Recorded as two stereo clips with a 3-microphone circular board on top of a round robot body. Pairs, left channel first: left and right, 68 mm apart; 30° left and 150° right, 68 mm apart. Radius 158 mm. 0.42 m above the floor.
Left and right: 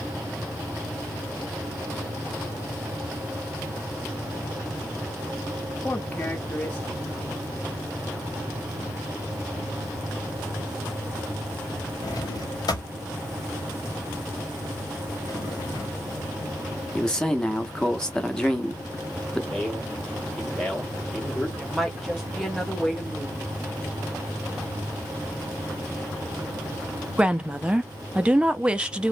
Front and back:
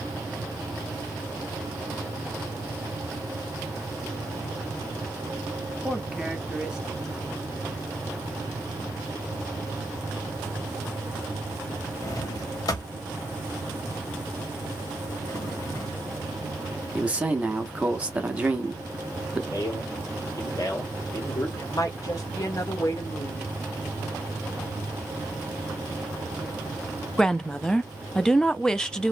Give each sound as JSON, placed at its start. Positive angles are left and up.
{"t": 5.8, "sound": "a man speaking", "azimuth_deg": 135, "distance_m": 1.2}
{"t": 12.0, "sound": "a drawer", "azimuth_deg": 65, "distance_m": 1.4}
{"t": 16.9, "sound": "a man speaking", "azimuth_deg": 160, "distance_m": 1.2}
{"t": 19.5, "sound": "a man speaking", "azimuth_deg": 10, "distance_m": 2.0}
{"t": 21.6, "sound": "a woman speaking", "azimuth_deg": 0, "distance_m": 1.9}
{"t": 27.2, "sound": "a woman speaking", "azimuth_deg": -40, "distance_m": 0.7}